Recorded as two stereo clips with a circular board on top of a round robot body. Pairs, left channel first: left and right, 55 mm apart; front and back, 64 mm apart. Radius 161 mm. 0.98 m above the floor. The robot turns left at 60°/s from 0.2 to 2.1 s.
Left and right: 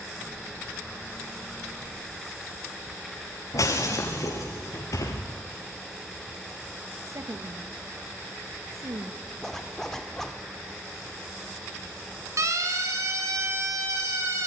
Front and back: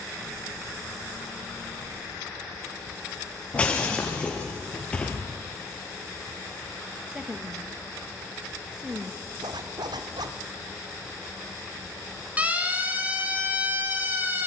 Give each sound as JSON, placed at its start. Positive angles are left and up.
{"t": 3.5, "sound": "breaking glass", "azimuth_deg": 75, "distance_m": 3.5}
{"t": 7.1, "sound": "a woman speaking", "azimuth_deg": -105, "distance_m": 2.0}
{"t": 9.4, "sound": "a zipper", "azimuth_deg": 175, "distance_m": 1.8}
{"t": 12.4, "sound": "a siren", "azimuth_deg": -110, "distance_m": 4.5}